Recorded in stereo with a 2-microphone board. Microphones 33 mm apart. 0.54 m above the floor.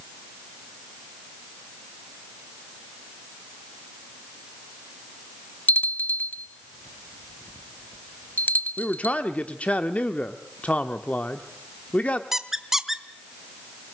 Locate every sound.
5.7 s a bell: 60° left (ahead or behind), 0.8 m
8.8 s a man speaking: 45° left (ahead or behind), 0.9 m
12.3 s a squeak: 10° right (ahead or behind), 0.9 m